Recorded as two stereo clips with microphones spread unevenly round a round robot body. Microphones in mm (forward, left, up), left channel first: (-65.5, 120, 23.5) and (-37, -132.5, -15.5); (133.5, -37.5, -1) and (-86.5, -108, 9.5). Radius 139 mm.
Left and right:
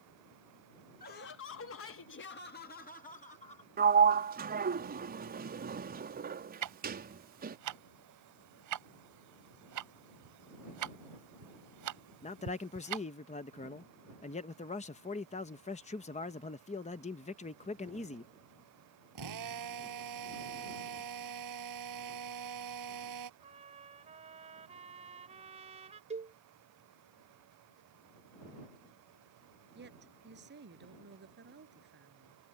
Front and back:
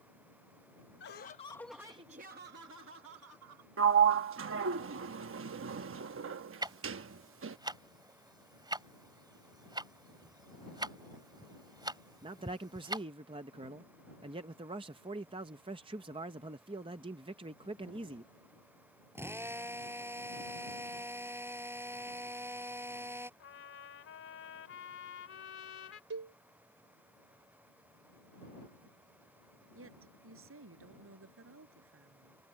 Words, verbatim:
Your turn. Not that I can perceive, replied the colonel. And yet with the rush of forty thousand fresh troops of ours upon the field, I deemed victory quick and easy. Yet, you say you don't know the Ferralti family.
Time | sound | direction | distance
1.0 | laughter | 35° left | ?
3.8 | a sliding door | 135° right | ?
6.6 | ticking | 90° right | ?
12.2 | a man speaking | 150° left | ?
19.1 | a drill | 85° right | ?
23.4 | a trumpet | 15° right | ?
26.1 | a cowbell | 145° right | ?
29.8 | a woman speaking | 135° right | ?